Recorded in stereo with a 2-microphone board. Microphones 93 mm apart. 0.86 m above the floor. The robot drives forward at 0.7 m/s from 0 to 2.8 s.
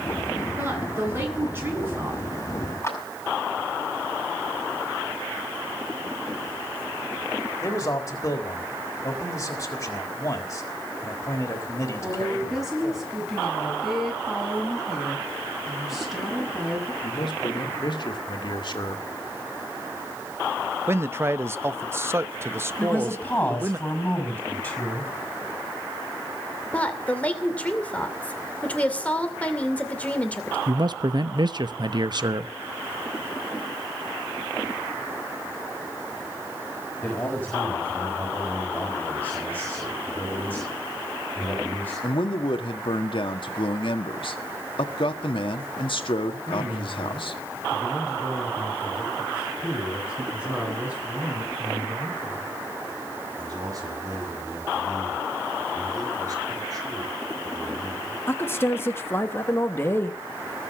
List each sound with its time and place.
0.6 s a woman speaking: 20° right (ahead or behind), 7.5 m; by 2.2 s 25° right (ahead or behind), 6.5 m
2.8 s a clap: 30° left (ahead or behind), 5.5 m
7.6 s a man speaking: 35° left (ahead or behind), 3.5 m
12.0 s a woman speaking: centre (ahead or behind), 9 m
17.0 s a man speaking: 55° left (ahead or behind), 2 m
20.9 s a man speaking: 25° right (ahead or behind), 0.7 m
22.8 s a woman speaking: 15° left (ahead or behind), 6.5 m
26.7 s a woman speaking: 15° left (ahead or behind), 2.5 m
30.7 s a man speaking: 50° right (ahead or behind), 0.8 m
37.0 s a man speaking: 20° left (ahead or behind), 4.5 m
42.0 s a man speaking: 65° left (ahead or behind), 1.6 m
46.5 s a man speaking: 15° right (ahead or behind), 9 m
53.4 s a man speaking: 40° right (ahead or behind), 7 m
58.3 s a man speaking: 25° left (ahead or behind), 1.3 m